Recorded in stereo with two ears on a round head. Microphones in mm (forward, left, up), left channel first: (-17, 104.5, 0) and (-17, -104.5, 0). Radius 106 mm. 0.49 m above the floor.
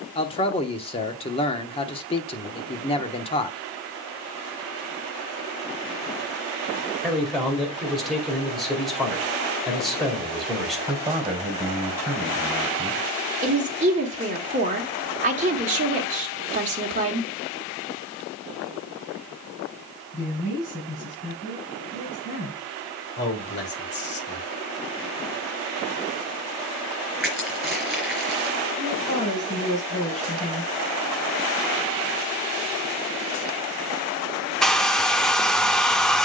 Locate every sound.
0.1 s a man speaking: 20° left (ahead or behind), 0.9 m
7.0 s a man speaking: centre (ahead or behind), 2 m
10.9 s a man speaking: 10° right (ahead or behind), 2 m
13.4 s a woman speaking: 30° right (ahead or behind), 1.4 m
20.1 s a woman speaking: 45° left (ahead or behind), 4.5 m
23.2 s a man speaking: 45° left (ahead or behind), 1.8 m
27.2 s crushing: centre (ahead or behind), 3.5 m
28.8 s a woman speaking: 30° left (ahead or behind), 3 m
34.6 s a hair dryer: centre (ahead or behind), 0.6 m